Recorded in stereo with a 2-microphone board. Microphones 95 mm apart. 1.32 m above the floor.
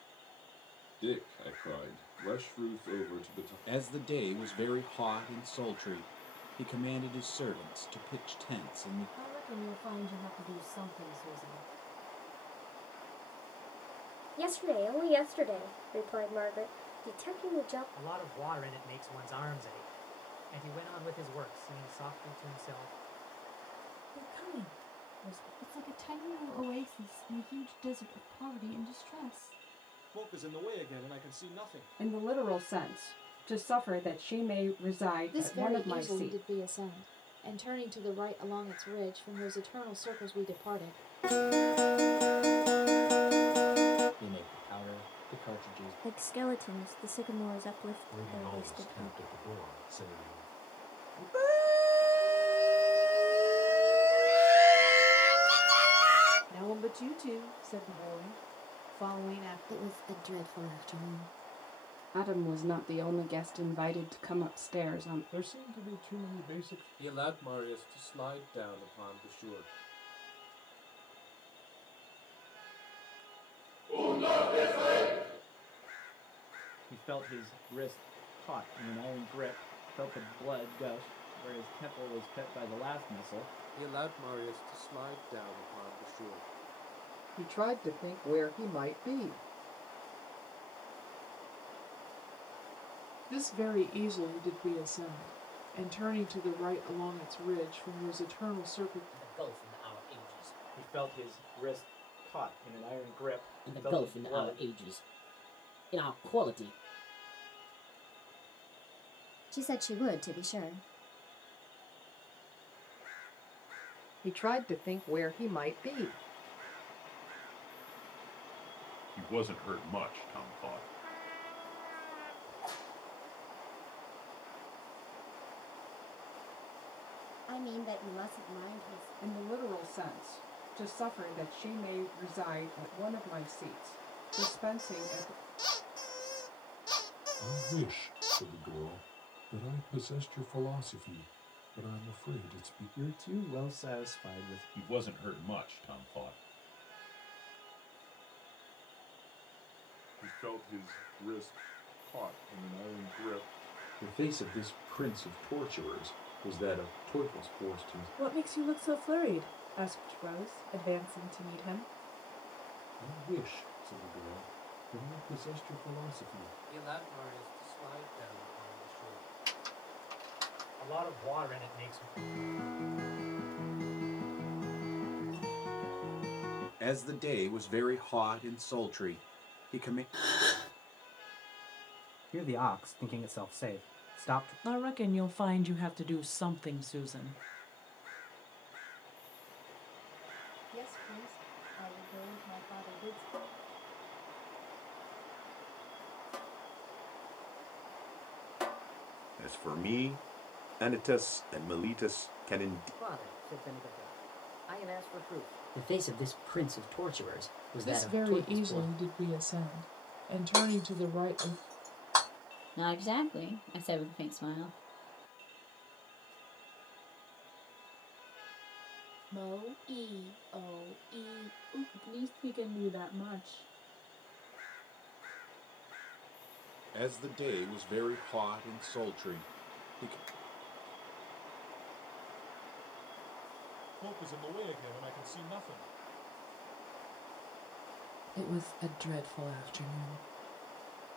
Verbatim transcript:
"Dick," I cried, "rush Ruth over to the top." As the day was very hot and sultry, he commanded his servants to pitch tents in the... I reckon you'll find you have to do something, Susan. Yesterday, only yesterday, replied Margaret, detecting the jump. A lot of water in it makes one's arms ache. And he went on with his work, singing softly to himself. They're coming. It's like a tiny little oasis in a huge desert of poverty and distress. Smoke is in the way again, and I can see nothing. In the literal sense, to suffer that she may reside this at one of my seats. This very easily did be ascend, and turning to the right along its ridge, from whose eternal circles we departed. We make the powder, the cartridges. Like skeletons, the sycamores uplift their wasted hope. At the door, saying, "No one but you two," said the boy, following after. It was a dreadful afternoon. Adam was not the only guest invited to come upstairs. On there seemed to be too many basic... He allowed Marius to slide down upon the shore. He felt his wrist caught in an iron grip, felt the blood gush where his temple was cut by the last missile. He allowed Marius to slide down upon the shore. He tried to think where he might be. This very easily did we ascend, and turning to the right along its ridge from whose eternal circle... In the gulf in our ages. He felt his wrist caught in an iron grip. In the gulf in our ages. In our quality. She said she would, to be sure. He tried to think where he might be. He wasn't hurt much, Tom thought. I mean that you mustn't mind his... In the literal sense, to suffer that she may reside at one of my seats, dispensing at the... I wish, said the girl, that I possessed your philosophy, but I'm afraid it's... Be- You're too well satisfied with... He wasn't hurt much, Tom thought. He felt his wrist caught in an iron grip. The face of this prince of torturers was that of Teufels forced to... What makes you look so flurried? Asked Rose, advancing to meet him. I wish, said the girl, that I possessed your philosophy. He allowed Marius to slide down upon the shore. A lot of water in it makes... As the day was very hot and sultry, he commanded... Here the ox, thinking itself safe, stopped. I reckon you'll find you have to do something, Susan. Yes, please. I will go if my father bids me. As for me, Anytus and Meletus can indeed... Father, said Benedicta, I can ask for proof. The face of this prince of torturers was this that of... This very easily blood. Did we ascend, and turning to the right of... Not exactly, I said with a faint smile. Mo, E, O, E, oop. At least we can do that much. As the day was very hot and sultry, he could... Smoke is in the way again, and I can see nothing. It was a dreadful afternoon.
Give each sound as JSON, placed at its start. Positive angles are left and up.
{"t": 1.0, "sound": "a man speaking", "side_deg": 65, "distance_m": 1.0}
{"t": 3.7, "sound": "a man speaking", "side_deg": 75, "distance_m": 0.6}
{"t": 9.2, "sound": "a woman speaking", "side_deg": -40, "distance_m": 1.9}
{"t": 14.4, "sound": "a woman speaking", "side_deg": -20, "distance_m": 1.6}
{"t": 17.9, "sound": "a man speaking", "side_deg": 25, "distance_m": 0.9}
{"t": 24.1, "sound": "a woman speaking", "side_deg": -45, "distance_m": 2.0}
{"t": 25.6, "sound": "a woman speaking", "side_deg": 10, "distance_m": 2.0}
{"t": 30.1, "sound": "a man speaking", "side_deg": -45, "distance_m": 0.9}
{"t": 32.0, "sound": "a woman speaking", "side_deg": -25, "distance_m": 1.1}
{"t": 35.3, "sound": "a woman speaking", "side_deg": -55, "distance_m": 0.9}
{"t": 41.2, "sound": "a guitar", "side_deg": 10, "distance_m": 1.5}
{"t": 44.2, "sound": "a man speaking", "side_deg": 65, "distance_m": 1.0}
{"t": 46.0, "sound": "a woman speaking", "side_deg": 25, "distance_m": 0.5}
{"t": 48.1, "sound": "a man speaking", "side_deg": 10, "distance_m": 2.0}
{"t": 51.3, "sound": "a scream", "side_deg": -25, "distance_m": 0.9}
{"t": 56.5, "sound": "a woman speaking", "side_deg": 5, "distance_m": 1.4}
{"t": 59.7, "sound": "a woman speaking", "side_deg": -40, "distance_m": 0.6}
{"t": 62.1, "sound": "a woman speaking", "side_deg": -45, "distance_m": 0.6}
{"t": 65.3, "sound": "a man speaking", "side_deg": -60, "distance_m": 1.1}
{"t": 67.0, "sound": "a man speaking", "side_deg": 70, "distance_m": 1.2}
{"t": 73.9, "sound": "a shout", "side_deg": -45, "distance_m": 1.8}
{"t": 76.9, "sound": "a man speaking", "side_deg": 15, "distance_m": 0.7}
{"t": 83.8, "sound": "a man speaking", "side_deg": -45, "distance_m": 0.5}
{"t": 87.4, "sound": "a woman speaking", "side_deg": -45, "distance_m": 1.5}
{"t": 93.3, "sound": "a woman speaking", "side_deg": 15, "distance_m": 2.0}
{"t": 99.1, "sound": "a man speaking", "side_deg": 5, "distance_m": 2.0}
{"t": 100.8, "sound": "a man speaking", "side_deg": 15, "distance_m": 1.6}
{"t": 103.7, "sound": "a man speaking", "side_deg": 70, "distance_m": 0.5}
{"t": 109.5, "sound": "a woman speaking", "side_deg": 35, "distance_m": 0.6}
{"t": 114.2, "sound": "a woman speaking", "side_deg": 15, "distance_m": 0.7}
{"t": 119.2, "sound": "a man speaking", "side_deg": 15, "distance_m": 1.0}
{"t": 121.0, "sound": "a trumpet", "side_deg": 0, "distance_m": 1.8}
{"t": 122.5, "sound": "a crack", "side_deg": 40, "distance_m": 1.1}
{"t": 127.5, "sound": "a woman speaking", "side_deg": 45, "distance_m": 1.3}
{"t": 129.2, "sound": "a woman speaking", "side_deg": -25, "distance_m": 1.4}
{"t": 134.3, "sound": "a squeak", "side_deg": 50, "distance_m": 0.7}
{"t": 137.4, "sound": "a man speaking", "side_deg": 70, "distance_m": 1.2}
{"t": 143.0, "sound": "a man speaking", "side_deg": 30, "distance_m": 1.0}
{"t": 144.8, "sound": "a man speaking", "side_deg": 75, "distance_m": 1.4}
{"t": 150.2, "sound": "a man speaking", "side_deg": -30, "distance_m": 1.1}
{"t": 154.0, "sound": "a man speaking", "side_deg": 65, "distance_m": 1.1}
{"t": 158.2, "sound": "a woman speaking", "side_deg": -50, "distance_m": 1.2}
{"t": 163.0, "sound": "a man speaking", "side_deg": 10, "distance_m": 1.3}
{"t": 166.7, "sound": "a man speaking", "side_deg": 0, "distance_m": 2.0}
{"t": 169.5, "sound": "typing on a keyboard", "side_deg": -40, "distance_m": 1.5}
{"t": 170.8, "sound": "a man speaking", "side_deg": 5, "distance_m": 2.0}
{"t": 172.2, "sound": "a guitar", "side_deg": 10, "distance_m": 0.9}
{"t": 176.8, "sound": "a man speaking", "side_deg": 30, "distance_m": 1.0}
{"t": 180.1, "sound": "a gasp", "side_deg": -45, "distance_m": 1.8}
{"t": 182.3, "sound": "a man speaking", "side_deg": 25, "distance_m": 0.6}
{"t": 184.6, "sound": "a woman speaking", "side_deg": 5, "distance_m": 0.8}
{"t": 190.7, "sound": "a woman speaking", "side_deg": 75, "distance_m": 1.4}
{"t": 193.3, "sound": "a cupboard door", "side_deg": -5, "distance_m": 0.9}
{"t": 199.4, "sound": "a man speaking", "side_deg": -25, "distance_m": 0.7}
{"t": 203.0, "sound": "a man speaking", "side_deg": -15, "distance_m": 0.9}
{"t": 205.8, "sound": "a man speaking", "side_deg": 70, "distance_m": 1.1}
{"t": 207.8, "sound": "a woman speaking", "side_deg": -65, "distance_m": 0.7}
{"t": 210.5, "sound": "hammering", "side_deg": -35, "distance_m": 1.6}
{"t": 212.8, "sound": "a woman speaking", "side_deg": 70, "distance_m": 0.8}
{"t": 219.3, "sound": "a woman speaking", "side_deg": -45, "distance_m": 1.2}
{"t": 221.9, "sound": "a woman speaking", "side_deg": -45, "distance_m": 1.1}
{"t": 226.9, "sound": "a man speaking", "side_deg": -60, "distance_m": 0.7}
{"t": 230.3, "sound": "a finger snap", "side_deg": -40, "distance_m": 0.9}
{"t": 234.0, "sound": "a man speaking", "side_deg": -70, "distance_m": 0.9}
{"t": 238.3, "sound": "a woman speaking", "side_deg": -45, "distance_m": 1.5}